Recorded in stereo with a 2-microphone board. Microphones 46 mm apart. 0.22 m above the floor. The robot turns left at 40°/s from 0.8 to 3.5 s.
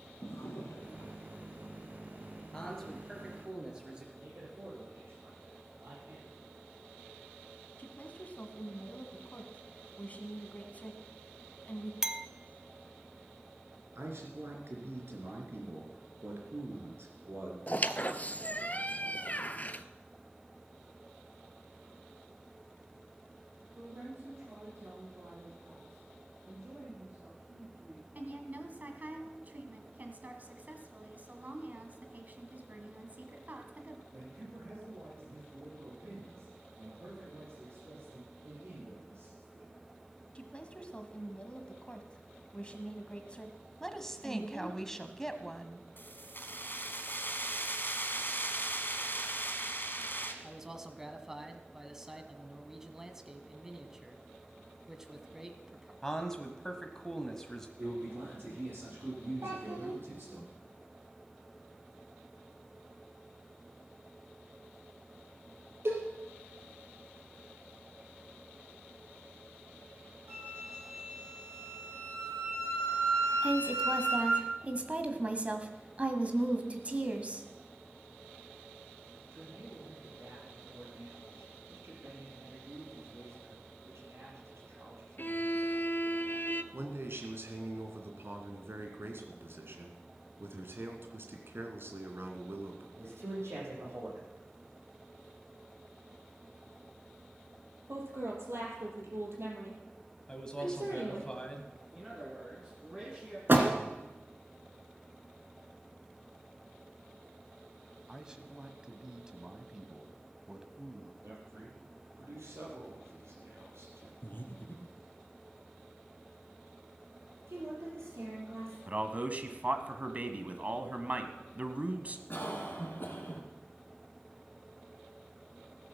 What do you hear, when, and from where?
0.2 s a drawer: 70° left (ahead or behind), 4 m; by 1.2 s 55° left (ahead or behind), 4 m
2.5 s a man speaking: 20° left, 4.5 m; by 4.0 s 20° right, 4.5 m
4.2 s a man speaking: 55° right (ahead or behind), 6.5 m
7.8 s a woman speaking: 35° left (ahead or behind), 1.9 m
12.0 s a clink: 15° right (ahead or behind), 0.5 m
13.9 s a man speaking: 65° right (ahead or behind), 4 m
17.7 s a squeak: 35° left (ahead or behind), 0.6 m
23.8 s a woman speaking: 50° right (ahead or behind), 7.5 m
28.1 s a woman speaking: 40° right (ahead or behind), 1.8 m
34.1 s a man speaking: 65° right (ahead or behind), 5.5 m
40.4 s a woman speaking: 25° left (ahead or behind), 1.4 m
43.8 s a woman speaking: 10° left (ahead or behind), 1.2 m
46.0 s keys jangling: 50° left (ahead or behind), 1.5 m
50.4 s a man speaking: 10° right (ahead or behind), 1.5 m
56.0 s a man speaking: 10° left (ahead or behind), 1.1 m
57.8 s a man speaking: 60° right (ahead or behind), 9.5 m
59.4 s a child speaking: 80° right, 9 m
65.8 s a cowbell: 65° right (ahead or behind), 4.5 m
70.3 s a flute: 85° right, 4.5 m
73.4 s a woman speaking: 30° right (ahead or behind), 1.5 m
79.3 s a man speaking: 75° right (ahead or behind), 6.5 m
85.2 s a violin: 50° left (ahead or behind), 0.6 m
86.7 s a man speaking: 60° right (ahead or behind), 2.5 m
93.0 s a man speaking: 70° right (ahead or behind), 7.5 m
97.9 s a woman speaking: 65° right (ahead or behind), 5 m
100.3 s a man speaking: 15° left (ahead or behind), 1.6 m
101.9 s a man speaking: 15° right (ahead or behind), 3 m
103.5 s a door slam: 50° right (ahead or behind), 2 m
108.1 s a man speaking: 15° right (ahead or behind), 1.5 m
111.2 s a man speaking: 75° right (ahead or behind), 5.5 m
114.2 s breathing: 50° left (ahead or behind), 2 m
117.5 s a woman speaking: 75° right (ahead or behind), 6.5 m
118.9 s a man speaking: 35° right (ahead or behind), 1.2 m
122.3 s a cough: 45° left (ahead or behind), 2.5 m